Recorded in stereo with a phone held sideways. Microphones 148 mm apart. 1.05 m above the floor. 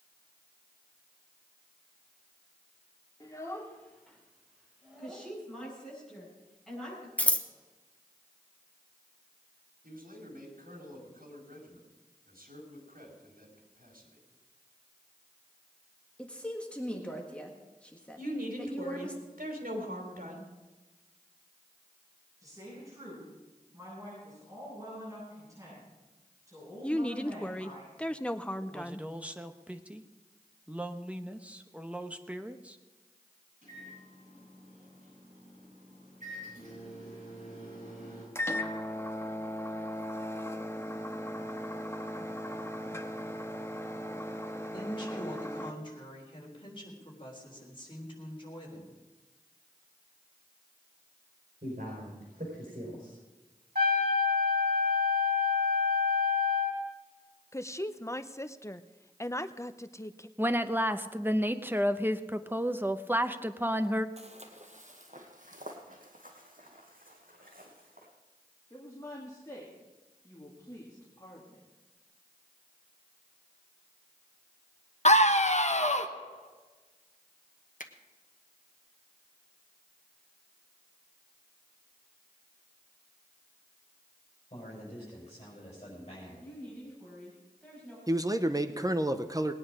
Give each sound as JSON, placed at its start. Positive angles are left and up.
{"t": 3.2, "sound": "a child speaking", "side_deg": 30, "distance_m": 1.8}
{"t": 5.0, "sound": "a woman speaking", "side_deg": 0, "distance_m": 7.5}
{"t": 7.2, "sound": "scissors", "side_deg": 10, "distance_m": 0.8}
{"t": 9.8, "sound": "a man speaking", "side_deg": -75, "distance_m": 5.5}
{"t": 16.2, "sound": "a woman speaking", "side_deg": 10, "distance_m": 1.7}
{"t": 18.2, "sound": "a woman speaking", "side_deg": -80, "distance_m": 3.0}
{"t": 22.4, "sound": "a woman speaking", "side_deg": -25, "distance_m": 9.5}
{"t": 26.8, "sound": "a woman speaking", "side_deg": 10, "distance_m": 0.5}
{"t": 28.7, "sound": "a woman speaking", "side_deg": -10, "distance_m": 0.9}
{"t": 33.6, "sound": "a microwave", "side_deg": -55, "distance_m": 9.0}
{"t": 38.4, "sound": "a microwave", "side_deg": 15, "distance_m": 0.8}
{"t": 44.7, "sound": "a woman speaking", "side_deg": 35, "distance_m": 3.5}
{"t": 51.6, "sound": "a man speaking", "side_deg": -80, "distance_m": 4.5}
{"t": 53.8, "sound": "a trumpet", "side_deg": -80, "distance_m": 3.5}
{"t": 57.5, "sound": "a woman speaking", "side_deg": 20, "distance_m": 0.5}
{"t": 60.4, "sound": "a woman speaking", "side_deg": -15, "distance_m": 0.7}
{"t": 64.2, "sound": "footsteps", "side_deg": -45, "distance_m": 1.7}
{"t": 68.7, "sound": "a woman speaking", "side_deg": 25, "distance_m": 2.0}
{"t": 75.0, "sound": "a scream", "side_deg": 50, "distance_m": 0.9}
{"t": 77.8, "sound": "a finger snap", "side_deg": 60, "distance_m": 1.1}
{"t": 84.5, "sound": "a man speaking", "side_deg": 35, "distance_m": 5.5}
{"t": 86.4, "sound": "a woman speaking", "side_deg": 10, "distance_m": 5.0}
{"t": 88.1, "sound": "a man speaking", "side_deg": -25, "distance_m": 0.7}